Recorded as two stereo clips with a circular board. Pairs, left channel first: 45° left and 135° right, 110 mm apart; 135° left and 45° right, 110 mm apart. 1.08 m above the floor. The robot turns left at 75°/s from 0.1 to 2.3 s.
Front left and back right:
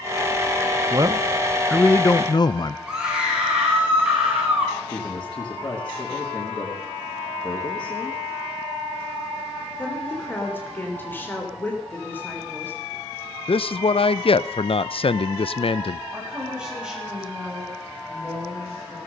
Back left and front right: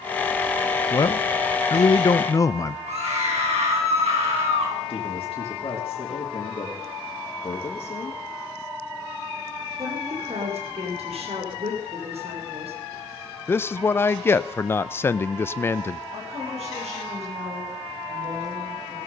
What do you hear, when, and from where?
0.9 s a man speaking: 170° right, 0.7 m; by 2.8 s 85° left, 0.7 m
2.9 s a scream: 55° right, 4 m
4.9 s a man speaking: 95° left, 3 m
9.8 s a woman speaking: 25° right, 4 m
13.5 s a man speaking: 70° left, 0.6 m
16.1 s a woman speaking: 55° right, 6.5 m